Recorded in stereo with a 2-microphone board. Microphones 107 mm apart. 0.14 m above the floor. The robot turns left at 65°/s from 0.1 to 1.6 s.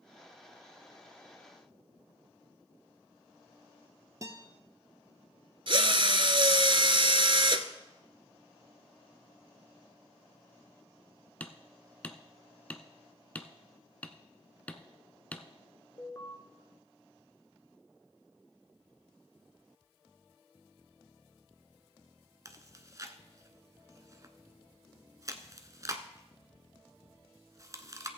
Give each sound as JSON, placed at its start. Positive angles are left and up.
{"t": 4.2, "sound": "a guitar", "side_deg": -30, "distance_m": 1.2}
{"t": 5.7, "sound": "a drill", "side_deg": -55, "distance_m": 0.8}
{"t": 11.4, "sound": "hammering", "side_deg": 15, "distance_m": 0.7}
{"t": 16.0, "sound": "an alarm", "side_deg": 35, "distance_m": 1.2}
{"t": 22.4, "sound": "chewing", "side_deg": -30, "distance_m": 0.9}